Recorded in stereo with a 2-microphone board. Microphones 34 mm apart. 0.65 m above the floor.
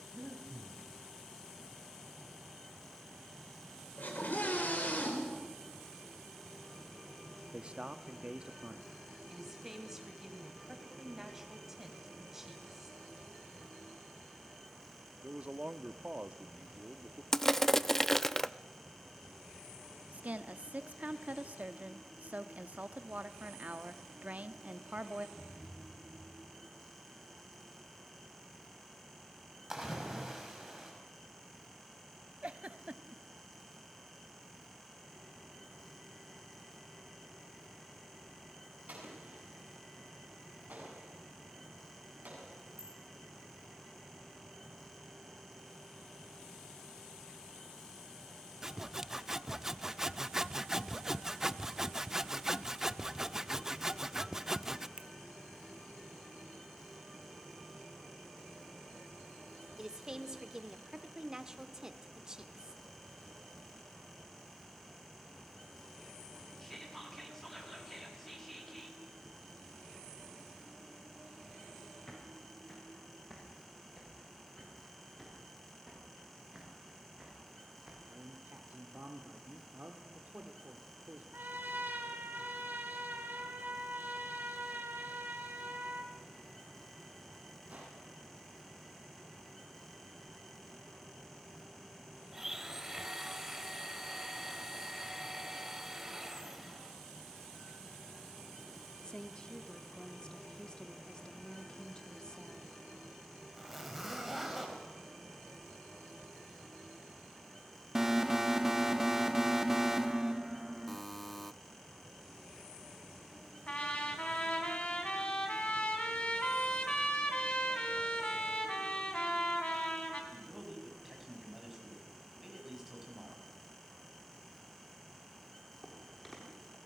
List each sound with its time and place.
0.1 s breathing: 25° right (ahead or behind), 3 m
4.0 s a scream: 55° left (ahead or behind), 3 m
7.5 s a man speaking: 30° right (ahead or behind), 0.9 m
9.3 s a woman speaking: 10° right (ahead or behind), 3.5 m
15.2 s a man speaking: 35° right (ahead or behind), 0.8 m
17.3 s crushing: 10° left (ahead or behind), 0.5 m
20.1 s a woman speaking: 45° right (ahead or behind), 0.9 m
25.4 s a thud: 70° right (ahead or behind), 6.5 m
29.7 s a splash: 10° right (ahead or behind), 4.5 m
32.4 s a giggle: 35° right (ahead or behind), 0.8 m
38.9 s an explosion: 50° right (ahead or behind), 6.5 m
42.8 s a bicycle bell: 70° right (ahead or behind), 7.5 m
48.6 s sawing: 15° right (ahead or behind), 0.5 m
55.0 s a finger snap: 25° right (ahead or behind), 1.4 m
59.8 s a woman speaking: 15° right (ahead or behind), 1.4 m
66.6 s whispering: 5° left (ahead or behind), 1.5 m
72.1 s footsteps: 20° left (ahead or behind), 7.5 m; by 78.0 s 20° right (ahead or behind), 9 m
78.0 s a man speaking: 55° right (ahead or behind), 1.8 m
81.3 s a trumpet: 60° right (ahead or behind), 2.5 m
87.7 s a whoosh: 45° right (ahead or behind), 9 m
92.3 s a blender: 10° right (ahead or behind), 1.1 m
99.0 s a woman speaking: 25° left (ahead or behind), 1.0 m
103.5 s a zipper: 5° right (ahead or behind), 3.5 m
108.0 s an alarm: 10° right (ahead or behind), 1.0 m
110.9 s a buzzer: 5° left (ahead or behind), 0.8 m
113.7 s a trumpet: 35° left (ahead or behind), 2.5 m
120.3 s a man speaking: 10° right (ahead or behind), 5.5 m
125.8 s footsteps: 5° left (ahead or behind), 8 m